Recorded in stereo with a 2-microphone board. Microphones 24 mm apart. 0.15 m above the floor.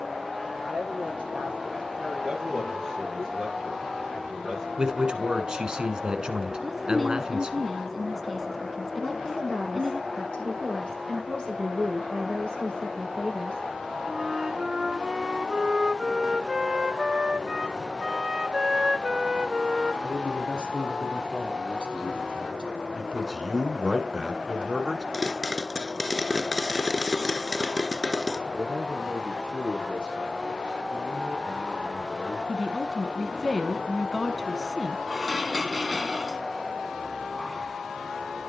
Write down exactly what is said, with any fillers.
With which word she sees that joint, and Listening laughing s engineers in those cases are conspicuous, in an effort to be coerced and forcibly wooed by those who fit their favors. Maybe the best thing that could befall the rest of you is it puts you right back in Herbert. Whatever may be true of this, Homer and Martin He ultimately failed in regard to a seat.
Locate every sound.
0.6 s a woman speaking: 55° left (ahead or behind), 8.5 m
2.2 s a man speaking: 15° left (ahead or behind), 3 m
4.8 s a man speaking: 35° right (ahead or behind), 1.3 m
6.6 s a woman speaking: 5° left (ahead or behind), 1.2 m
9.0 s a woman speaking: 45° left (ahead or behind), 6 m
14.1 s a flute: 30° right (ahead or behind), 0.5 m
20.0 s a man speaking: 40° left (ahead or behind), 4 m
23.0 s a man speaking: 35° right (ahead or behind), 1.7 m
25.1 s a pop: 20° left (ahead or behind), 0.6 m
28.5 s a man speaking: 40° left (ahead or behind), 2.5 m
32.5 s a woman speaking: 20° left (ahead or behind), 1.1 m
35.1 s dishes clattering: 25° right (ahead or behind), 0.8 m